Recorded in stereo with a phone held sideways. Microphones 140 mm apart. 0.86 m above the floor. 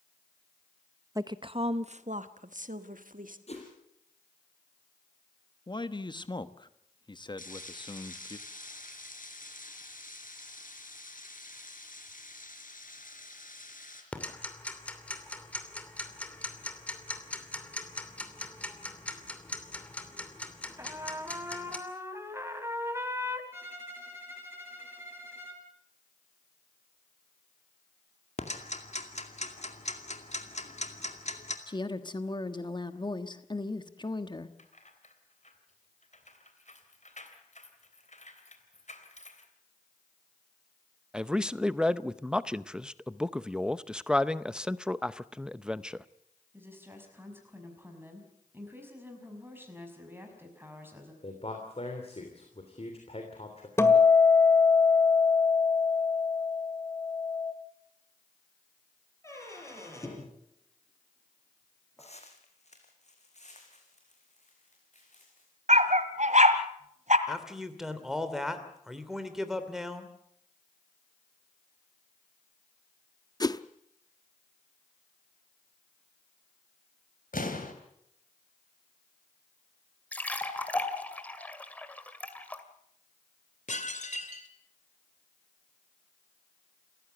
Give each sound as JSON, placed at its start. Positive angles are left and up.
{"t": 1.1, "sound": "a woman speaking", "side_deg": -25, "distance_m": 0.6}
{"t": 3.5, "sound": "a whoosh", "side_deg": 50, "distance_m": 5.5}
{"t": 5.7, "sound": "a man speaking", "side_deg": 35, "distance_m": 1.1}
{"t": 7.4, "sound": "frying", "side_deg": 75, "distance_m": 4.0}
{"t": 14.1, "sound": "ticking", "side_deg": 10, "distance_m": 2.5}
{"t": 20.8, "sound": "a trumpet", "side_deg": -20, "distance_m": 2.0}
{"t": 23.5, "sound": "a violin", "side_deg": -15, "distance_m": 5.0}
{"t": 28.4, "sound": "ticking", "side_deg": 55, "distance_m": 2.5}
{"t": 31.7, "sound": "a woman speaking", "side_deg": 35, "distance_m": 1.3}
{"t": 34.6, "sound": "keys jangling", "side_deg": 60, "distance_m": 3.0}
{"t": 41.1, "sound": "a man speaking", "side_deg": -5, "distance_m": 0.7}
{"t": 46.5, "sound": "a woman speaking", "side_deg": -15, "distance_m": 5.5}
{"t": 51.2, "sound": "a man speaking", "side_deg": 45, "distance_m": 3.0}
{"t": 53.8, "sound": "a guitar", "side_deg": 20, "distance_m": 1.7}
{"t": 59.2, "sound": "a squeak", "side_deg": 20, "distance_m": 7.0}
{"t": 62.0, "sound": "footsteps", "side_deg": 50, "distance_m": 3.0}
{"t": 65.7, "sound": "a dog barking", "side_deg": -60, "distance_m": 1.6}
{"t": 67.3, "sound": "a man speaking", "side_deg": -5, "distance_m": 3.0}
{"t": 73.4, "sound": "a whoosh", "side_deg": 30, "distance_m": 0.7}
{"t": 77.3, "sound": "an explosion", "side_deg": 80, "distance_m": 3.0}
{"t": 80.1, "sound": "a splash", "side_deg": 10, "distance_m": 2.0}
{"t": 83.7, "sound": "dishes clattering", "side_deg": 60, "distance_m": 2.5}